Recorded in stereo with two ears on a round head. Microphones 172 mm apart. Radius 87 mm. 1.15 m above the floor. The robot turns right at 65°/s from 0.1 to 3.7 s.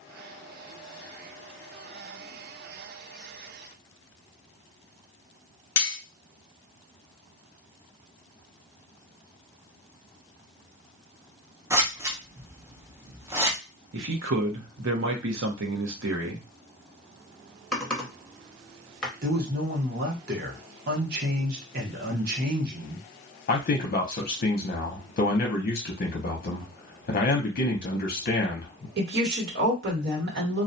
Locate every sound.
5.8 s cutlery clinking: 55° left (ahead or behind), 0.7 m
11.7 s scissors: 15° right (ahead or behind), 0.6 m
13.9 s a man speaking: 70° right (ahead or behind), 0.7 m
17.7 s typing on a keyboard: 5° left (ahead or behind), 0.8 m
19.2 s a man speaking: 50° right (ahead or behind), 0.9 m
23.5 s a man speaking: 50° left (ahead or behind), 0.6 m
29.0 s a woman speaking: 60° right (ahead or behind), 1.3 m